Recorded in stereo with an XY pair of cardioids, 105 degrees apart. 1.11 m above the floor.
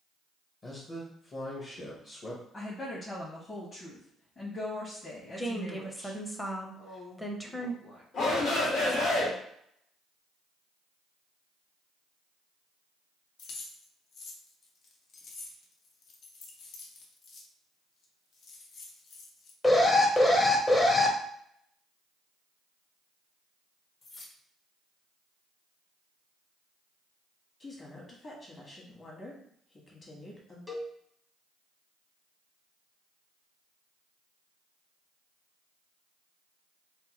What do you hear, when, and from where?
0.6 s a man speaking: 40° left, 0.9 m
2.5 s a woman speaking: 35° left, 1.2 m
5.4 s a woman speaking: 10° left, 0.6 m
6.7 s a woman speaking: 70° left, 0.8 m
8.1 s a shout: 65° left, 1.5 m
13.4 s keys jangling: 65° left, 0.6 m
19.6 s an alarm: 15° left, 0.6 m
24.0 s keys jangling: 50° left, 1.0 m
27.6 s a woman speaking: 35° left, 1.2 m
30.7 s a cowbell: 5° left, 0.7 m